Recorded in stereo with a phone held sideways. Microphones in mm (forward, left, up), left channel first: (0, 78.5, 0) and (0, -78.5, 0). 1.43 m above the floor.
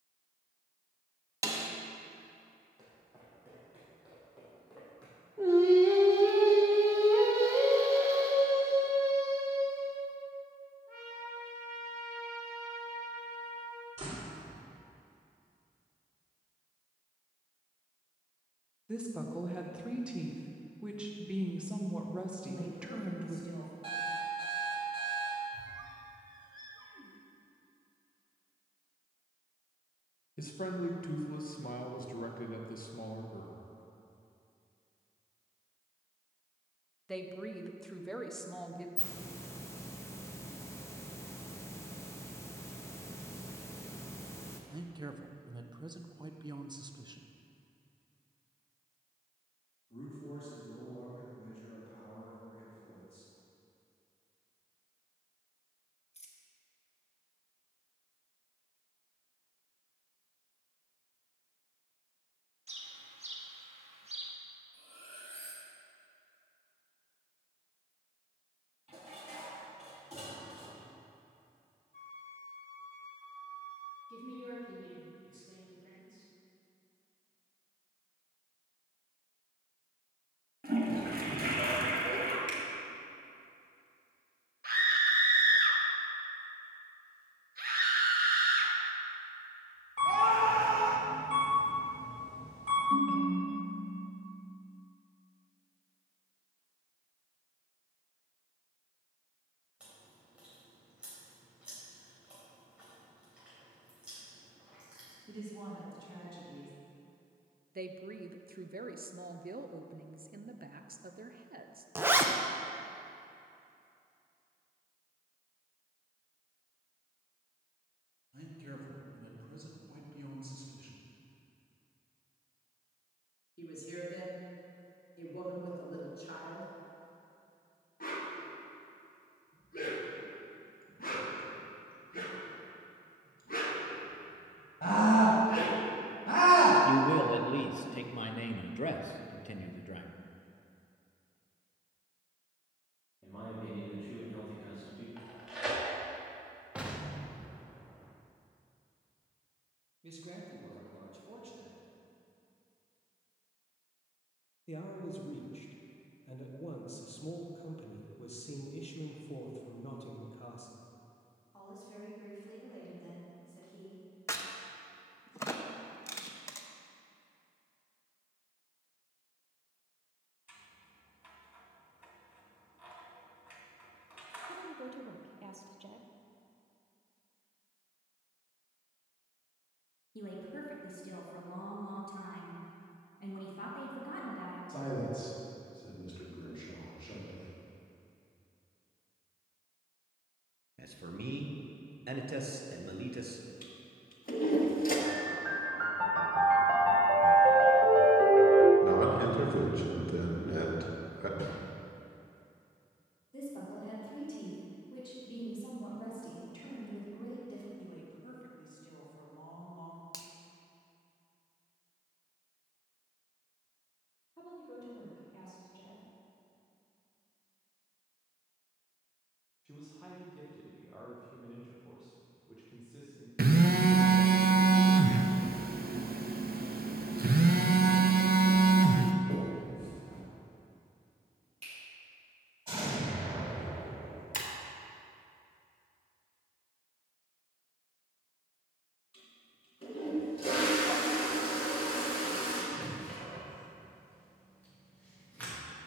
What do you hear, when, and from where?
1.4 s a snare drum: 20° right (ahead or behind), 1.0 m
2.8 s footsteps: 25° right (ahead or behind), 3.5 m; by 5.2 s 10° left (ahead or behind), 4 m
5.4 s singing: 20° right (ahead or behind), 1.1 m
10.9 s a trumpet: 65° right (ahead or behind), 2.5 m
14.0 s a door slam: 45° right (ahead or behind), 2.5 m
18.9 s a woman speaking: 5° right (ahead or behind), 0.8 m
22.4 s a woman speaking: 75° left (ahead or behind), 1.6 m
23.8 s an alarm clock: 40° right (ahead or behind), 1.9 m
25.5 s a squeak: 25° right (ahead or behind), 1.1 m
30.4 s a man speaking: 65° left (ahead or behind), 0.9 m
37.1 s a woman speaking: 5° left (ahead or behind), 0.8 m
39.0 s a hiss: 15° left (ahead or behind), 0.7 m
44.7 s a woman speaking: 30° right (ahead or behind), 0.6 m
49.9 s a man speaking: 40° left (ahead or behind), 3.5 m
56.1 s a dropped coin: 45° left (ahead or behind), 1.0 m
62.7 s a bird: 40° right (ahead or behind), 1.0 m
64.7 s cutlery clinking: 20° right (ahead or behind), 3 m
68.9 s dishes clattering: 40° right (ahead or behind), 1.9 m
71.9 s a flute: 45° left (ahead or behind), 3 m
74.1 s a woman speaking: 55° right (ahead or behind), 2.5 m
80.6 s a toilet flushing: 70° right (ahead or behind), 1.3 m
82.5 s a finger snap: 30° right (ahead or behind), 1.6 m
84.6 s a scream: 70° right (ahead or behind), 1.5 m
90.0 s a camera shutter: 45° left (ahead or behind), 3.5 m
92.9 s a ringtone: 40° right (ahead or behind), 1.2 m
99.8 s chewing: 5° right (ahead or behind), 3 m
105.2 s a woman speaking: 30° right (ahead or behind), 3 m
107.8 s a woman speaking: 70° right (ahead or behind), 0.6 m
112.0 s a zipper: 15° right (ahead or behind), 0.6 m
118.3 s a woman speaking: 75° right (ahead or behind), 1.7 m
123.6 s a woman speaking: 85° left, 2.5 m
128.0 s a whoosh: 65° left (ahead or behind), 1.3 m
134.8 s a scream: 80° left, 1.6 m
136.8 s a man speaking: 50° left (ahead or behind), 0.6 m
143.2 s a man speaking: 15° left (ahead or behind), 2.5 m
145.2 s tearing paper: 5° right (ahead or behind), 1.8 m
146.8 s an explosion: 5° right (ahead or behind), 0.9 m
150.0 s a man speaking: 40° right (ahead or behind), 1.7 m
154.7 s a man speaking: 40° left (ahead or behind), 1.2 m
161.5 s a woman speaking: 20° left (ahead or behind), 3 m
164.3 s a crack: 20° left (ahead or behind), 0.6 m
170.5 s scissors: 10° right (ahead or behind), 1.9 m
174.5 s a woman speaking: 40° right (ahead or behind), 0.7 m
180.2 s a woman speaking: 75° left (ahead or behind), 1.4 m
184.7 s a man speaking: 30° left (ahead or behind), 2.5 m
190.8 s a man speaking: 85° right, 0.9 m
193.6 s a toilet flushing: 65° left (ahead or behind), 1.1 m
195.1 s a piano: 10° right (ahead or behind), 1.3 m
198.8 s a man speaking: 85° right, 1.4 m
201.4 s a whoosh: 15° left (ahead or behind), 1.9 m
203.3 s a woman speaking: 30° left (ahead or behind), 3 m
207.8 s a woman speaking: 55° left (ahead or behind), 1.7 m
210.1 s a finger snap: 25° left (ahead or behind), 0.6 m
214.4 s a woman speaking: 25° left (ahead or behind), 3.5 m
219.7 s a man speaking: 5° right (ahead or behind), 1.2 m
223.4 s a phone buzzing: 75° right (ahead or behind), 0.6 m
229.3 s a finger snap: 45° right (ahead or behind), 3.5 m
232.7 s an explosion: 30° right (ahead or behind), 2.5 m
234.3 s breaking glass: 55° left (ahead or behind), 1.0 m
239.1 s a toilet flushing: 35° left (ahead or behind), 3 m
242.7 s writing: 10° left (ahead or behind), 2.5 m